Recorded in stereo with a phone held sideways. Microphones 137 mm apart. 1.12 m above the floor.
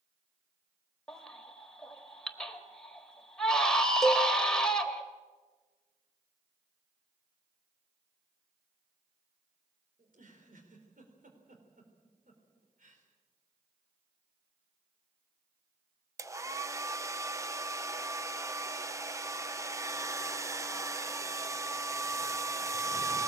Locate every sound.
1.1 s a baby crying: 5° left (ahead or behind), 1.5 m
4.0 s a cowbell: centre (ahead or behind), 1.1 m
10.0 s a giggle: 75° right (ahead or behind), 3.5 m
16.2 s a hair dryer: 20° right (ahead or behind), 0.8 m